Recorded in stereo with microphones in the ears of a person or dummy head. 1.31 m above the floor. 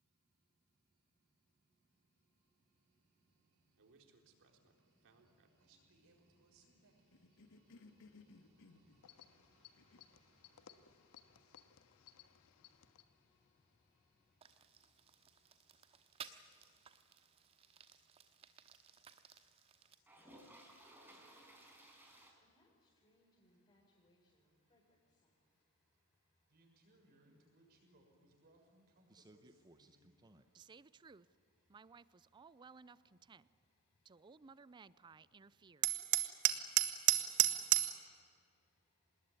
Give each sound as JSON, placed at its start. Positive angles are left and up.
{"t": 3.8, "sound": "a man speaking", "side_deg": -70, "distance_m": 3.5}
{"t": 5.6, "sound": "a woman speaking", "side_deg": -80, "distance_m": 6.5}
{"t": 7.1, "sound": "a cough", "side_deg": 70, "distance_m": 1.7}
{"t": 9.0, "sound": "keys jangling", "side_deg": 75, "distance_m": 1.4}
{"t": 14.4, "sound": "frying", "side_deg": -30, "distance_m": 1.2}
{"t": 20.1, "sound": "a toilet flushing", "side_deg": -10, "distance_m": 4.5}
{"t": 22.4, "sound": "a woman speaking", "side_deg": 30, "distance_m": 5.5}
{"t": 26.5, "sound": "a man speaking", "side_deg": -50, "distance_m": 7.0}
{"t": 29.1, "sound": "a man speaking", "side_deg": -25, "distance_m": 0.9}
{"t": 30.6, "sound": "a woman speaking", "side_deg": -25, "distance_m": 0.6}
{"t": 35.8, "sound": "hammering", "side_deg": -60, "distance_m": 1.4}